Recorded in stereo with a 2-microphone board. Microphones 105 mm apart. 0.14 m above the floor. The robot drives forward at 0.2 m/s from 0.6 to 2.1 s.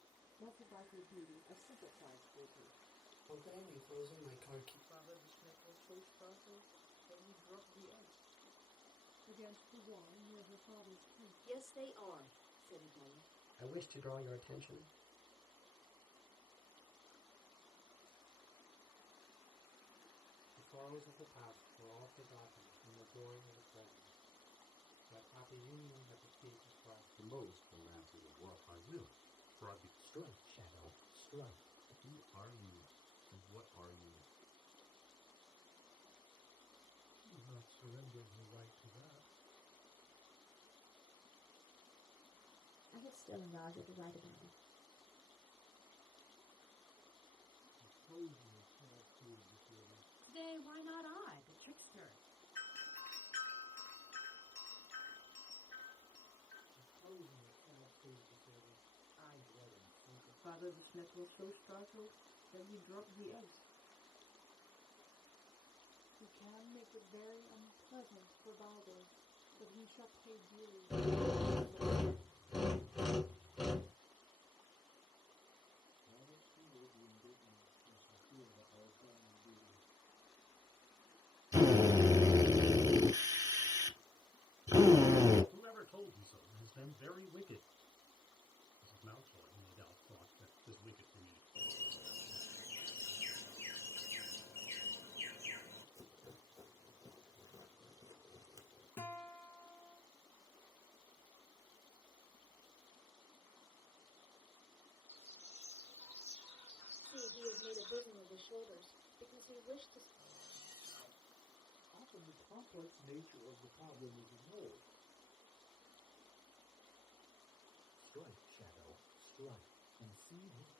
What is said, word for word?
Multi-bike repeating a supercharged Bluetooth. Opening and closing my car key. Father, this network so startled that he dropped the edge. Against the wall near her father's feet. Yes, they are, said his mother. I wish to draw your attention. The sorrows of the past were all forgotten in the joy of the present. That happy union that the feet of Christ. The most romantic of what I will. For I be strike, shadow, strike. Who are you, and what are you? You're not surrendering the right to that. I have still Raja to write about it. Suppose you cannot prove before me. Today, why not I, the trickster? Suppose you cannot prove before me. I dwell in the father, the smith was so startled that he dropped the eggs. We can make it very unpleasant for Baldur, but he shall pay dearly. Whoever told you so has been very wicked. Missus Mountjoy no doubt thought that this wicked communication. See, he has made a bosom of his shoulders because he wished to. Often the complex nature of the problem is ignored. Strike, shadow, strike, and see his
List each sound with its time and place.
0.4 s a woman speaking: 45° left (ahead or behind), 3 m; by 2.8 s 40° left (ahead or behind), 3 m
3.3 s keys jangling: 5° right (ahead or behind), 1.7 m
4.9 s a woman speaking: 5° left (ahead or behind), 1.3 m
9.3 s a woman speaking: 20° right (ahead or behind), 1.3 m
11.4 s a woman speaking: 5° left (ahead or behind), 1.6 m
13.6 s a man speaking: 10° right (ahead or behind), 1.9 m
20.6 s a man speaking: 30° left (ahead or behind), 3.5 m
27.2 s a man speaking: 30° left (ahead or behind), 3.5 m
28.7 s a man speaking: 15° right (ahead or behind), 1.3 m
30.0 s a man speaking: 45° left (ahead or behind), 4 m
32.0 s a man speaking: 20° left (ahead or behind), 1.1 m
37.1 s a man speaking: 10° right (ahead or behind), 1.8 m
42.9 s a woman speaking: 40° left (ahead or behind), 1.7 m
47.8 s a man speaking: 15° left (ahead or behind), 1.0 m
50.2 s a woman speaking: 15° left (ahead or behind), 1.5 m
52.5 s a doorbell: 25° left (ahead or behind), 3.5 m
56.8 s a man speaking: 15° left (ahead or behind), 2.5 m
60.4 s a woman speaking: 20° left (ahead or behind), 1.3 m
66.2 s a woman speaking: 35° left (ahead or behind), 2.5 m
70.9 s a drill: 5° right (ahead or behind), 1.1 m
76.1 s a man speaking: 30° left (ahead or behind), 4 m
81.5 s a drill: 35° right (ahead or behind), 1.3 m
85.5 s a man speaking: 15° left (ahead or behind), 1.1 m
91.5 s a bird: 25° left (ahead or behind), 1.2 m
96.0 s a rattle: 30° right (ahead or behind), 1.8 m
99.0 s a guitar: 20° left (ahead or behind), 0.7 m
105.1 s a bird: 15° left (ahead or behind), 1.8 m
107.0 s a woman speaking: 10° left (ahead or behind), 2 m
110.2 s a zipper: 40° left (ahead or behind), 4 m
111.9 s a man speaking: 25° left (ahead or behind), 2.5 m
118.0 s a man speaking: 40° left (ahead or behind), 3.5 m